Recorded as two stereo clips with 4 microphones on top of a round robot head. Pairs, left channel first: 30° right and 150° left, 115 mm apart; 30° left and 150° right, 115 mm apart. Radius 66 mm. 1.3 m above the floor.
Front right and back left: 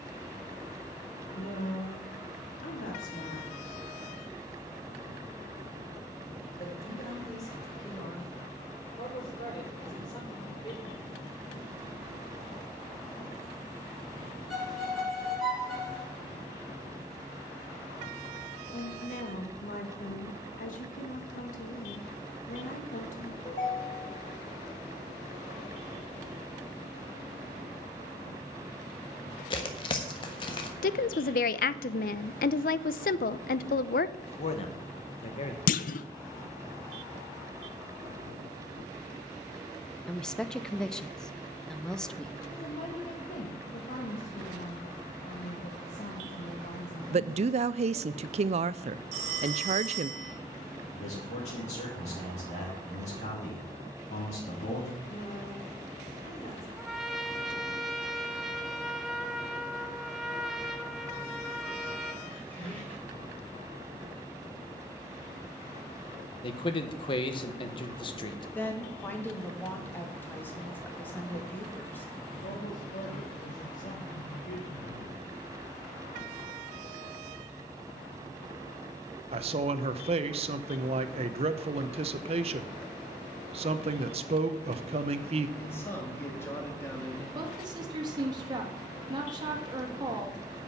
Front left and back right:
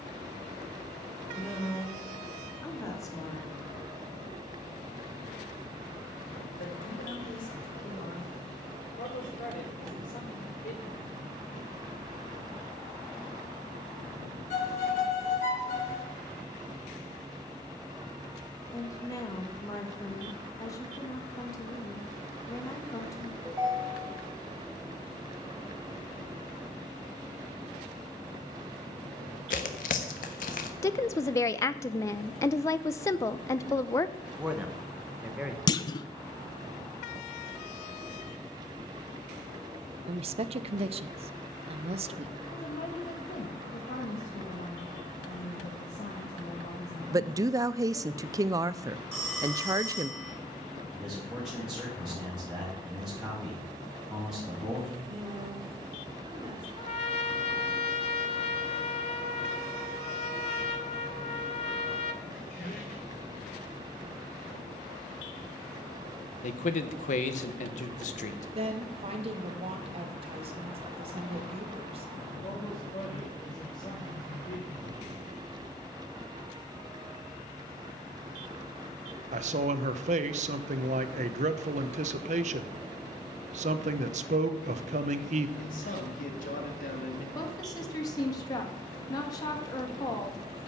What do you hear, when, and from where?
1.3 s a woman speaking: 55° right, 3 m; by 3.5 s 25° right, 3 m
6.5 s a woman speaking: 30° left, 6 m
9.0 s a man speaking: 25° left, 5.5 m
14.5 s a violin: 60° left, 5 m
18.7 s a woman speaking: 30° right, 2 m
23.4 s a ringtone: 75° right, 3 m
29.5 s tearing paper: 20° left, 1.4 m
30.8 s a woman speaking: 35° right, 0.6 m
34.2 s a man speaking: 65° right, 1.6 m
35.7 s a clunk: 25° right, 0.5 m
40.1 s a woman speaking: 115° right, 0.6 m
42.4 s a woman speaking: 5° left, 1.9 m
47.1 s a woman speaking: 155° left, 0.5 m
49.1 s a phone ringing: 115° left, 2 m
51.0 s a man speaking: 65° right, 4 m
55.0 s a woman speaking: 90° right, 4 m
56.8 s a trumpet: 60° left, 0.9 m
62.2 s a squeak: 45° left, 5.5 m
66.4 s a man speaking: 15° left, 1.2 m
68.5 s a woman speaking: 105° right, 2.5 m
72.4 s a man speaking: 20° right, 2.5 m
79.3 s a man speaking: 175° right, 0.9 m
85.6 s a man speaking: 40° left, 2.5 m
87.3 s a woman speaking: 95° left, 2 m